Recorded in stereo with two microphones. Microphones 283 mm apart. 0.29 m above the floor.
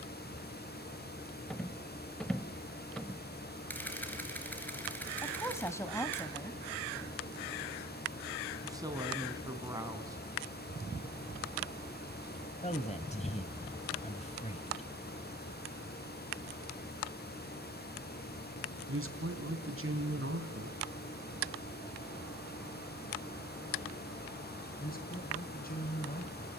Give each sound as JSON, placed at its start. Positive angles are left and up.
{"t": 1.5, "sound": "a rattle", "side_deg": 0, "distance_m": 0.9}
{"t": 3.7, "sound": "a camera shutter", "side_deg": 5, "distance_m": 3.5}
{"t": 5.2, "sound": "a woman speaking", "side_deg": 10, "distance_m": 1.6}
{"t": 8.6, "sound": "a woman speaking", "side_deg": -15, "distance_m": 2.5}
{"t": 12.6, "sound": "a man speaking", "side_deg": 25, "distance_m": 1.8}
{"t": 18.9, "sound": "a man speaking", "side_deg": -50, "distance_m": 3.0}
{"t": 24.8, "sound": "a man speaking", "side_deg": 35, "distance_m": 2.5}